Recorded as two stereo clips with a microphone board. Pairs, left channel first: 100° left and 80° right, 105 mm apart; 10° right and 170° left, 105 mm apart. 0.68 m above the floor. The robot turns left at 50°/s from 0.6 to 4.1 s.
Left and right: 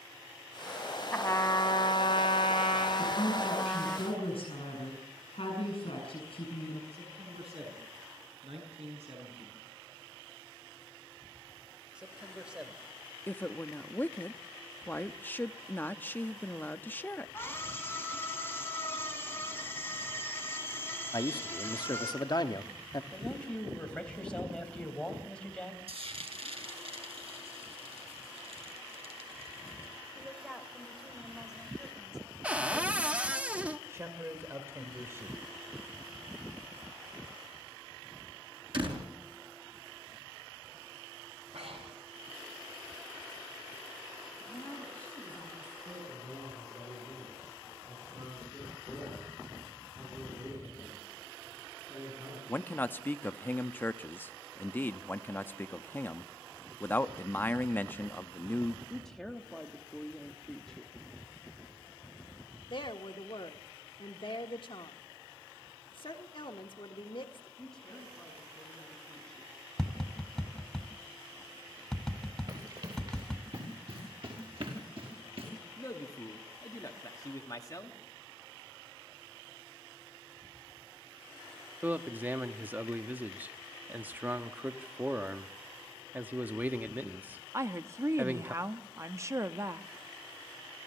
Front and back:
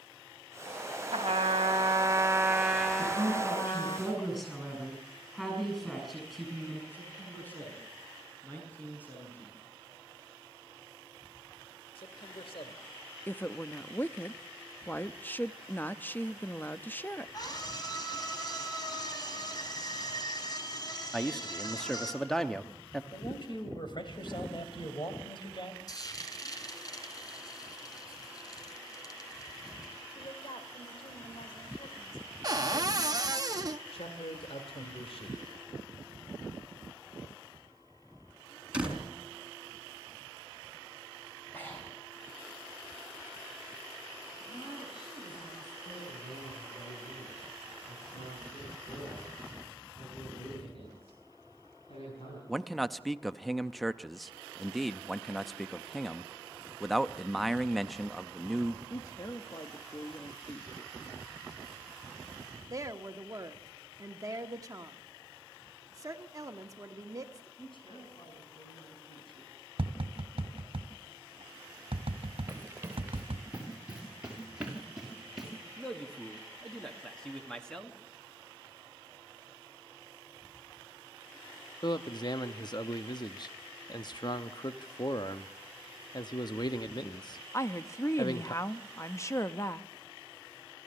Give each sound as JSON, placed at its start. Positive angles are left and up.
{"t": 1.1, "sound": "a trumpet", "azimuth_deg": 170, "distance_m": 1.7}
{"t": 3.0, "sound": "a woman speaking", "azimuth_deg": 130, "distance_m": 7.5}
{"t": 6.9, "sound": "a man speaking", "azimuth_deg": -85, "distance_m": 5.0}
{"t": 11.9, "sound": "a man speaking", "azimuth_deg": 0, "distance_m": 2.5}
{"t": 13.3, "sound": "a woman speaking", "azimuth_deg": 45, "distance_m": 0.5}
{"t": 17.3, "sound": "a scream", "azimuth_deg": 35, "distance_m": 4.5}
{"t": 21.1, "sound": "a man speaking", "azimuth_deg": 70, "distance_m": 0.9}
{"t": 23.1, "sound": "a man speaking", "azimuth_deg": 20, "distance_m": 3.0}
{"t": 25.9, "sound": "frying", "azimuth_deg": -60, "distance_m": 2.5}
{"t": 30.1, "sound": "a woman speaking", "azimuth_deg": 5, "distance_m": 2.5}
{"t": 32.4, "sound": "a cupboard door", "azimuth_deg": -150, "distance_m": 0.8}
{"t": 33.9, "sound": "a man speaking", "azimuth_deg": -15, "distance_m": 2.5}
{"t": 38.7, "sound": "a door slam", "azimuth_deg": -115, "distance_m": 4.5}
{"t": 41.5, "sound": "breathing", "azimuth_deg": -85, "distance_m": 6.0}
{"t": 44.4, "sound": "a woman speaking", "azimuth_deg": 30, "distance_m": 4.5}
{"t": 45.9, "sound": "a man speaking", "azimuth_deg": -20, "distance_m": 7.0}
{"t": 52.5, "sound": "a man speaking", "azimuth_deg": 75, "distance_m": 0.6}
{"t": 58.9, "sound": "a woman speaking", "azimuth_deg": 20, "distance_m": 1.0}
{"t": 62.7, "sound": "a woman speaking", "azimuth_deg": 120, "distance_m": 1.3}
{"t": 67.6, "sound": "a woman speaking", "azimuth_deg": 20, "distance_m": 5.5}
{"t": 69.8, "sound": "tapping", "azimuth_deg": -170, "distance_m": 1.7}
{"t": 72.5, "sound": "running footsteps", "azimuth_deg": -125, "distance_m": 4.5}
{"t": 75.8, "sound": "a man speaking", "azimuth_deg": 65, "distance_m": 1.3}
{"t": 81.8, "sound": "a man speaking", "azimuth_deg": -15, "distance_m": 0.8}
{"t": 87.5, "sound": "a woman speaking", "azimuth_deg": -50, "distance_m": 0.6}